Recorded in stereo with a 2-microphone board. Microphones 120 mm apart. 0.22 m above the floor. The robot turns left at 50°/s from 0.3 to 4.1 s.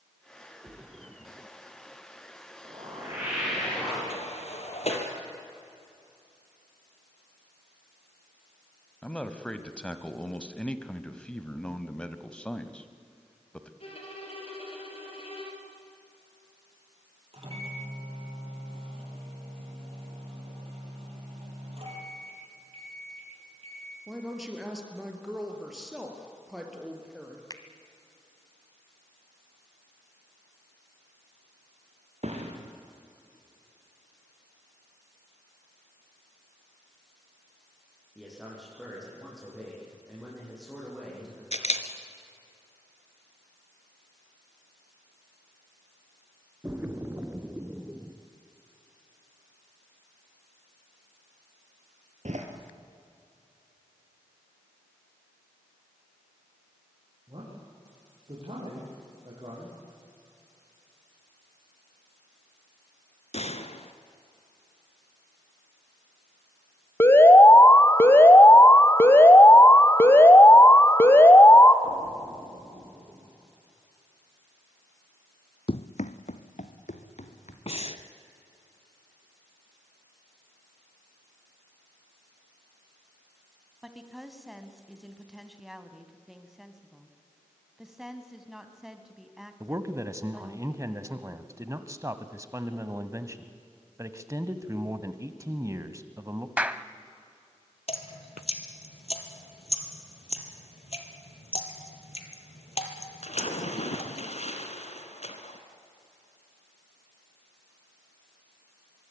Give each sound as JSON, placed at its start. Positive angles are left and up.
{"t": 0.6, "sound": "a splash", "side_deg": -30, "distance_m": 1.5}
{"t": 2.6, "sound": "a whoosh", "azimuth_deg": -135, "distance_m": 8.5}
{"t": 4.1, "sound": "a sliding door", "side_deg": 65, "distance_m": 3.5}
{"t": 9.0, "sound": "a man speaking", "side_deg": 10, "distance_m": 1.2}
{"t": 13.8, "sound": "a violin", "side_deg": 50, "distance_m": 5.0}
{"t": 17.3, "sound": "a microwave", "side_deg": -50, "distance_m": 6.5}
{"t": 24.1, "sound": "a woman speaking", "side_deg": -5, "distance_m": 3.5}
{"t": 27.5, "sound": "a finger snap", "side_deg": 35, "distance_m": 1.5}
{"t": 32.2, "sound": "a thud", "side_deg": -65, "distance_m": 4.0}
{"t": 38.1, "sound": "a man speaking", "side_deg": 0, "distance_m": 7.5}
{"t": 41.5, "sound": "a camera shutter", "side_deg": 65, "distance_m": 1.5}
{"t": 46.6, "sound": "a splash", "side_deg": -20, "distance_m": 1.6}
{"t": 52.2, "sound": "a door slam", "side_deg": -75, "distance_m": 2.5}
{"t": 57.3, "sound": "a man speaking", "side_deg": -45, "distance_m": 6.5}
{"t": 63.3, "sound": "a gunshot", "side_deg": 65, "distance_m": 1.3}
{"t": 67.0, "sound": "an alarm", "side_deg": 20, "distance_m": 1.1}
{"t": 71.8, "sound": "a splash", "side_deg": -55, "distance_m": 6.0}
{"t": 75.7, "sound": "running footsteps", "side_deg": 50, "distance_m": 0.6}
{"t": 77.7, "sound": "breathing", "side_deg": 55, "distance_m": 1.1}
{"t": 83.8, "sound": "a woman speaking", "side_deg": -5, "distance_m": 1.8}
{"t": 89.6, "sound": "a man speaking", "side_deg": -25, "distance_m": 1.3}
{"t": 96.6, "sound": "a clap", "side_deg": -10, "distance_m": 0.7}
{"t": 97.9, "sound": "dripping", "side_deg": 55, "distance_m": 2.0}
{"t": 103.2, "sound": "a splash", "side_deg": 65, "distance_m": 2.0}